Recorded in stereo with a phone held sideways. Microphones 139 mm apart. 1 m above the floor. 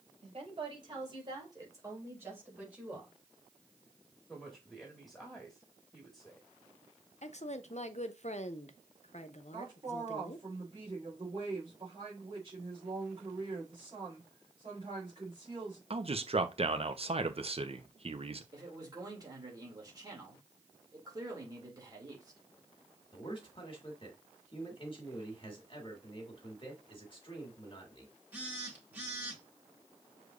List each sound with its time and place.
0.2 s a woman speaking: 45° right (ahead or behind), 4 m; by 3.1 s 5° right (ahead or behind), 4 m
4.3 s a woman speaking: centre (ahead or behind), 1.7 m
7.2 s a woman speaking: 55° left (ahead or behind), 0.6 m
9.5 s a woman speaking: 40° right (ahead or behind), 3 m
15.9 s a man speaking: 45° right (ahead or behind), 0.7 m
18.5 s a man speaking: 30° right (ahead or behind), 2 m
23.1 s a man speaking: 40° left (ahead or behind), 1.6 m
28.3 s a phone buzzing: 15° right (ahead or behind), 1.5 m